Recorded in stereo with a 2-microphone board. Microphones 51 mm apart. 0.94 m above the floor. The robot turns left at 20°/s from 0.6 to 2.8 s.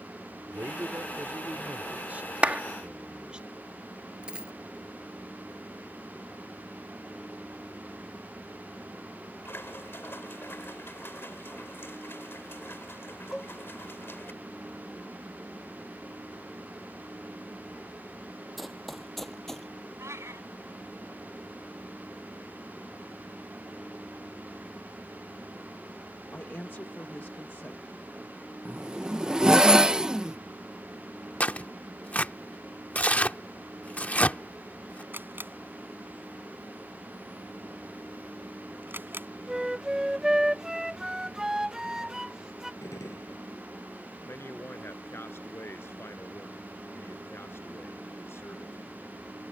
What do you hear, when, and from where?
0.5 s a man speaking: 115° right; by 3.4 s 160° right
2.4 s a clap: 25° right (ahead or behind); by 2.6 s 30° right (ahead or behind)
4.2 s a dropped coin: 20° right (ahead or behind)
9.4 s a splash: 50° left (ahead or behind)
13.3 s a cowbell: centre (ahead or behind)
18.6 s running footsteps: centre (ahead or behind); by 19.7 s 5° left (ahead or behind)
20.0 s a cat meowing: 70° right (ahead or behind)
26.3 s a woman speaking: 45° left (ahead or behind)
28.6 s a zipper: 10° right (ahead or behind)
31.4 s tearing paper: 30° left (ahead or behind)
35.1 s a camera shutter: 45° right (ahead or behind)
39.5 s a flute: 10° right (ahead or behind)
42.8 s a gunshot: 75° left (ahead or behind)
44.2 s a man speaking: 50° left (ahead or behind)